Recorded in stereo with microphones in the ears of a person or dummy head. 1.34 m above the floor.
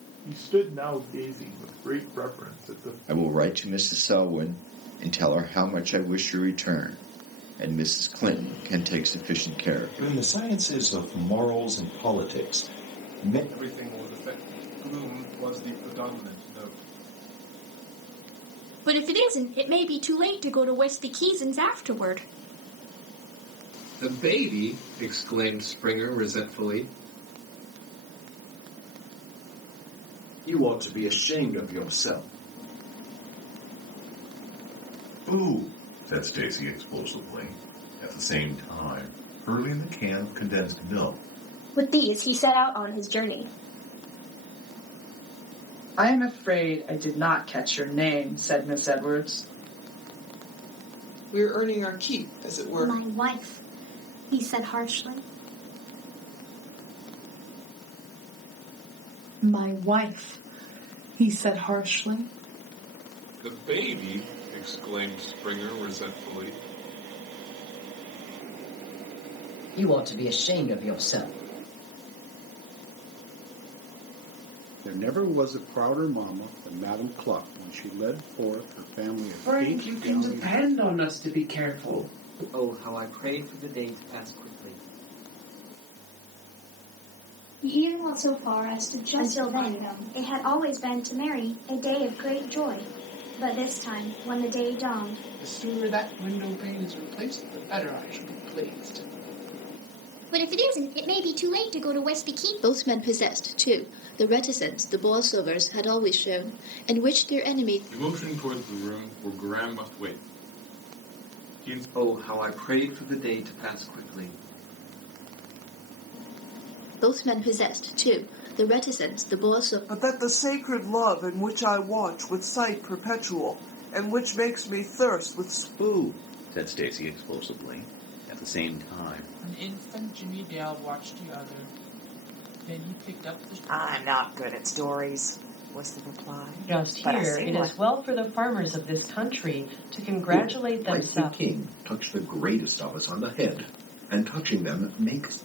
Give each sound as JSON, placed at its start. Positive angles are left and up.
{"t": 0.2, "sound": "a man speaking", "side_deg": -15, "distance_m": 1.2}
{"t": 3.1, "sound": "a man speaking", "side_deg": -45, "distance_m": 0.9}
{"t": 10.0, "sound": "a man speaking", "side_deg": 30, "distance_m": 2.5}
{"t": 13.5, "sound": "a man speaking", "side_deg": -30, "distance_m": 2.5}
{"t": 18.9, "sound": "a woman speaking", "side_deg": -70, "distance_m": 0.8}
{"t": 24.0, "sound": "a man speaking", "side_deg": -50, "distance_m": 4.5}
{"t": 30.5, "sound": "a man speaking", "side_deg": 20, "distance_m": 4.5}
{"t": 35.3, "sound": "a man speaking", "side_deg": 50, "distance_m": 2.5}
{"t": 41.8, "sound": "a woman speaking", "side_deg": 20, "distance_m": 1.2}
{"t": 46.0, "sound": "a woman speaking", "side_deg": 5, "distance_m": 3.0}
{"t": 51.3, "sound": "a woman speaking", "side_deg": 40, "distance_m": 1.7}
{"t": 52.8, "sound": "a woman speaking", "side_deg": -70, "distance_m": 1.4}
{"t": 59.4, "sound": "a woman speaking", "side_deg": -45, "distance_m": 1.3}
{"t": 63.4, "sound": "a man speaking", "side_deg": -30, "distance_m": 2.0}
{"t": 69.8, "sound": "a man speaking", "side_deg": 80, "distance_m": 2.5}
{"t": 74.8, "sound": "a man speaking", "side_deg": -65, "distance_m": 0.6}
{"t": 79.5, "sound": "a woman speaking", "side_deg": -55, "distance_m": 3.0}
{"t": 82.5, "sound": "a man speaking", "side_deg": -30, "distance_m": 5.0}
{"t": 87.6, "sound": "a woman speaking", "side_deg": 50, "distance_m": 3.5}
{"t": 89.2, "sound": "a woman speaking", "side_deg": 5, "distance_m": 3.0}
{"t": 95.4, "sound": "a woman speaking", "side_deg": 0, "distance_m": 4.0}
{"t": 100.3, "sound": "a woman speaking", "side_deg": -55, "distance_m": 0.8}
{"t": 102.6, "sound": "a woman speaking", "side_deg": 45, "distance_m": 0.7}
{"t": 107.9, "sound": "a man speaking", "side_deg": -5, "distance_m": 5.5}
{"t": 112.0, "sound": "a man speaking", "side_deg": -10, "distance_m": 6.0}
{"t": 117.0, "sound": "a woman speaking", "side_deg": 60, "distance_m": 0.8}
{"t": 119.9, "sound": "a woman speaking", "side_deg": 15, "distance_m": 0.9}
{"t": 125.8, "sound": "a man speaking", "side_deg": 45, "distance_m": 0.6}
{"t": 129.4, "sound": "a woman speaking", "side_deg": -5, "distance_m": 6.5}
{"t": 133.7, "sound": "a woman speaking", "side_deg": -15, "distance_m": 0.9}
{"t": 136.7, "sound": "a woman speaking", "side_deg": 5, "distance_m": 2.0}
{"t": 140.3, "sound": "a man speaking", "side_deg": -10, "distance_m": 3.5}